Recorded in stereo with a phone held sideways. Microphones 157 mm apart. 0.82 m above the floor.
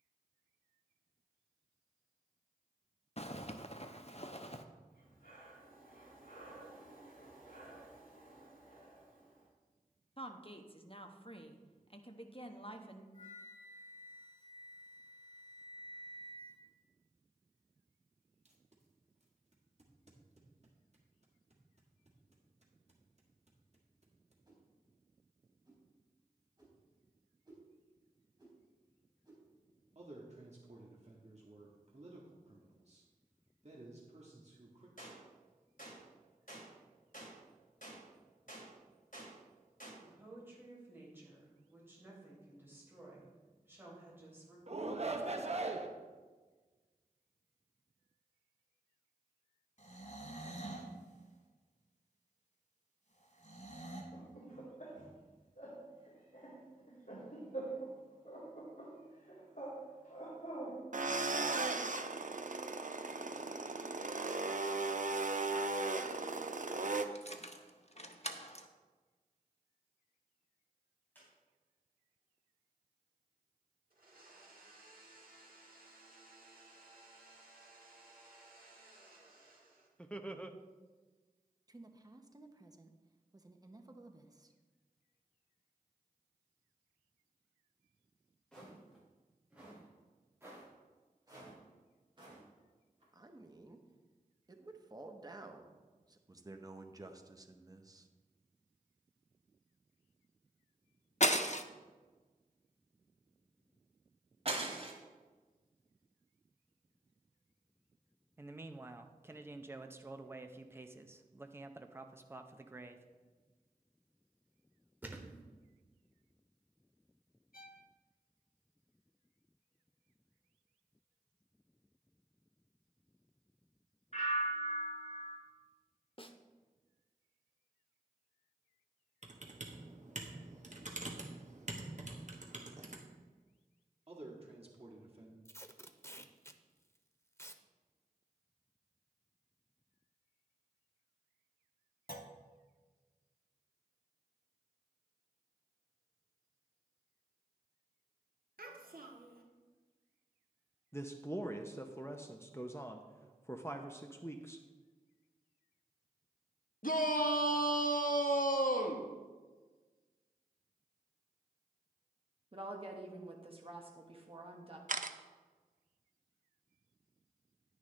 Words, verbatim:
Tom Gates is now free and can begin life in... Other transported offenders were political criminals, that is, persons who quickly... Poetry of nature, which nothing can destroy, shall hedges remove. Between the past and the present was an ineffable abyss. I mean, it would fall down. Was there no injustice in this? In the meanwhile, Kennedy and Joe had strolled away a few paces, looking up at a proper spot for the grave. Other transported offenders. This glorious efflorescence goes on for five or six weeks. Goal! But I'll get even with this rascal before I'm done.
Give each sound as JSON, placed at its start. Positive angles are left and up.
{"t": 3.2, "sound": "a zipper", "side_deg": 45, "distance_m": 0.6}
{"t": 4.9, "sound": "breathing", "side_deg": 75, "distance_m": 4.0}
{"t": 10.2, "sound": "a woman speaking", "side_deg": 40, "distance_m": 0.8}
{"t": 13.1, "sound": "a flute", "side_deg": 40, "distance_m": 3.0}
{"t": 18.4, "sound": "tape being pulled", "side_deg": -45, "distance_m": 1.8}
{"t": 24.5, "sound": "a whoosh", "side_deg": -30, "distance_m": 4.0}
{"t": 29.9, "sound": "a man speaking", "side_deg": -45, "distance_m": 1.2}
{"t": 35.0, "sound": "a gunshot", "side_deg": 65, "distance_m": 3.0}
{"t": 40.0, "sound": "a woman speaking", "side_deg": -15, "distance_m": 3.5}
{"t": 44.7, "sound": "a shout", "side_deg": -45, "distance_m": 0.8}
{"t": 49.8, "sound": "snoring", "side_deg": 50, "distance_m": 1.7}
{"t": 54.1, "sound": "laughter", "side_deg": 60, "distance_m": 2.0}
{"t": 60.9, "sound": "a drill", "side_deg": -60, "distance_m": 0.6}
{"t": 67.2, "sound": "keys jangling", "side_deg": 45, "distance_m": 0.7}
{"t": 71.2, "sound": "a squeak", "side_deg": 15, "distance_m": 4.0}
{"t": 73.9, "sound": "a blender", "side_deg": -70, "distance_m": 1.9}
{"t": 80.0, "sound": "laughter", "side_deg": 10, "distance_m": 0.6}
{"t": 81.7, "sound": "a woman speaking", "side_deg": -25, "distance_m": 0.8}
{"t": 88.5, "sound": "footsteps", "side_deg": 5, "distance_m": 5.0}
{"t": 93.1, "sound": "a man speaking", "side_deg": -25, "distance_m": 0.9}
{"t": 96.3, "sound": "a man speaking", "side_deg": -25, "distance_m": 0.7}
{"t": 101.2, "sound": "breaking glass", "side_deg": 50, "distance_m": 0.5}
{"t": 104.5, "sound": "breaking glass", "side_deg": -40, "distance_m": 1.3}
{"t": 108.4, "sound": "a man speaking", "side_deg": -15, "distance_m": 0.5}
{"t": 115.0, "sound": "a thud", "side_deg": -10, "distance_m": 1.0}
{"t": 117.5, "sound": "a violin", "side_deg": 75, "distance_m": 1.1}
{"t": 124.1, "sound": "a bell", "side_deg": 45, "distance_m": 3.5}
{"t": 126.2, "sound": "a snare drum", "side_deg": 35, "distance_m": 0.6}
{"t": 129.2, "sound": "typing on a keyboard", "side_deg": -55, "distance_m": 1.2}
{"t": 134.1, "sound": "a man speaking", "side_deg": -40, "distance_m": 1.8}
{"t": 135.4, "sound": "tape being pulled", "side_deg": 15, "distance_m": 0.5}
{"t": 142.1, "sound": "a clunk", "side_deg": 75, "distance_m": 0.8}
{"t": 148.6, "sound": "a child speaking", "side_deg": -75, "distance_m": 1.5}
{"t": 150.9, "sound": "a man speaking", "side_deg": 15, "distance_m": 0.5}
{"t": 156.8, "sound": "a shout", "side_deg": 65, "distance_m": 1.1}
{"t": 162.5, "sound": "a woman speaking", "side_deg": -40, "distance_m": 1.2}
{"t": 164.9, "sound": "a camera shutter", "side_deg": -60, "distance_m": 0.5}